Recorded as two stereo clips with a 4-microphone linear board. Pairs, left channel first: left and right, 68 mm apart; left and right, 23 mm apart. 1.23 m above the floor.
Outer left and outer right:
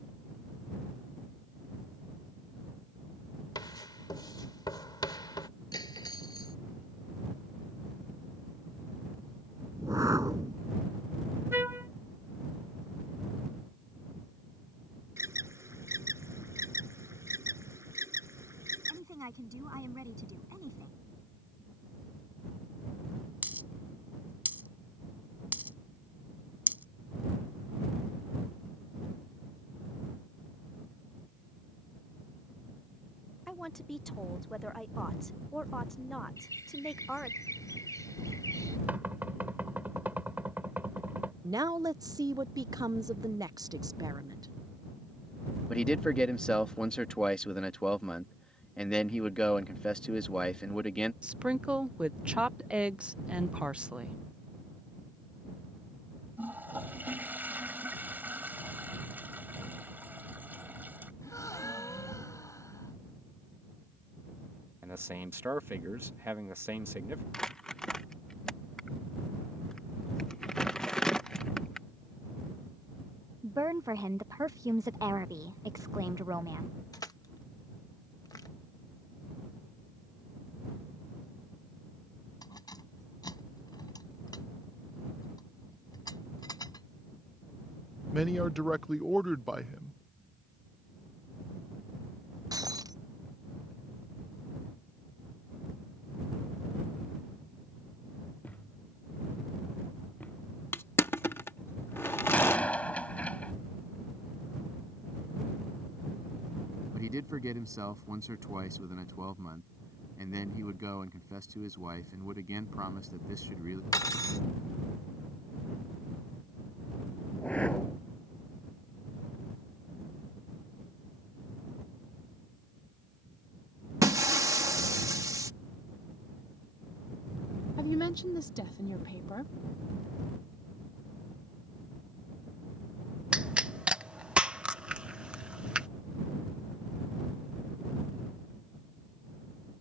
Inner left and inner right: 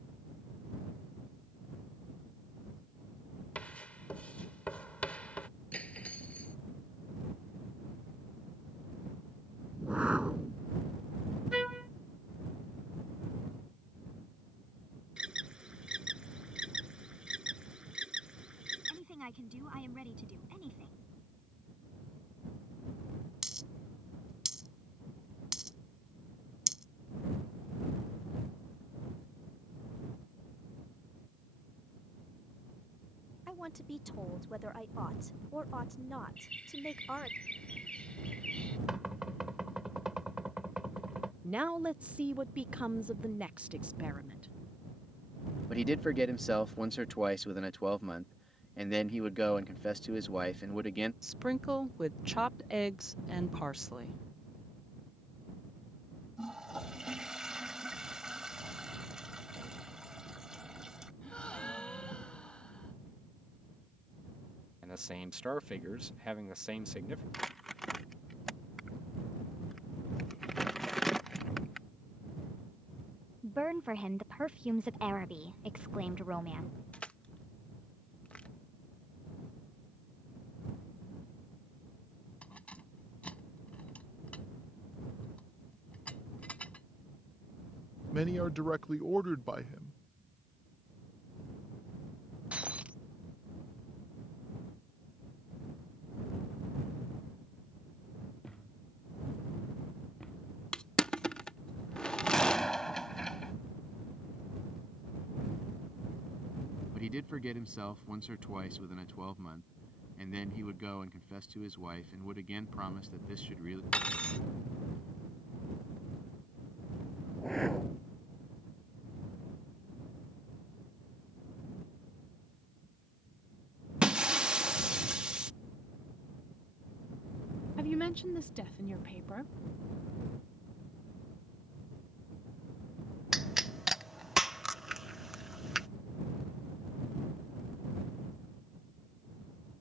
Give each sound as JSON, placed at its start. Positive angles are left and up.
{"t": 3.5, "sound": "writing", "side_deg": 80}
{"t": 5.7, "sound": "cutlery clinking", "side_deg": 80}
{"t": 9.7, "sound": "a whoosh", "side_deg": -55}
{"t": 11.5, "sound": "a trumpet", "side_deg": -35}
{"t": 15.2, "sound": "an alarm", "side_deg": -40}
{"t": 18.9, "sound": "a woman speaking", "side_deg": -50}
{"t": 23.4, "sound": "a dropped coin", "side_deg": -25}
{"t": 33.5, "sound": "a woman speaking", "side_deg": 5}
{"t": 36.4, "sound": "a bird", "side_deg": 50}
{"t": 38.9, "sound": "knocking", "side_deg": -25}
{"t": 41.4, "sound": "a woman speaking", "side_deg": -65}
{"t": 45.7, "sound": "a man speaking", "side_deg": 10}
{"t": 51.2, "sound": "a woman speaking", "side_deg": -15}
{"t": 56.4, "sound": "a toilet flushing", "side_deg": -25}
{"t": 61.2, "sound": "a gasp", "side_deg": 50}
{"t": 64.8, "sound": "a man speaking", "side_deg": -35}
{"t": 67.3, "sound": "crumpling", "side_deg": 10}
{"t": 73.4, "sound": "a woman speaking", "side_deg": -55}
{"t": 76.9, "sound": "crushing", "side_deg": 65}
{"t": 82.4, "sound": "keys jangling", "side_deg": 70}
{"t": 88.1, "sound": "a man speaking", "side_deg": -5}
{"t": 92.5, "sound": "breaking glass", "side_deg": -65}
{"t": 98.4, "sound": "a thud", "side_deg": 25}
{"t": 100.7, "sound": "crushing", "side_deg": 35}
{"t": 102.3, "sound": "a door slam", "side_deg": 20}
{"t": 106.9, "sound": "a man speaking", "side_deg": -50}
{"t": 113.9, "sound": "cutlery clinking", "side_deg": 60}
{"t": 117.3, "sound": "a whoosh", "side_deg": 20}
{"t": 124.0, "sound": "breaking glass", "side_deg": -50}
{"t": 127.8, "sound": "a woman speaking", "side_deg": 80}
{"t": 133.3, "sound": "a pop", "side_deg": -15}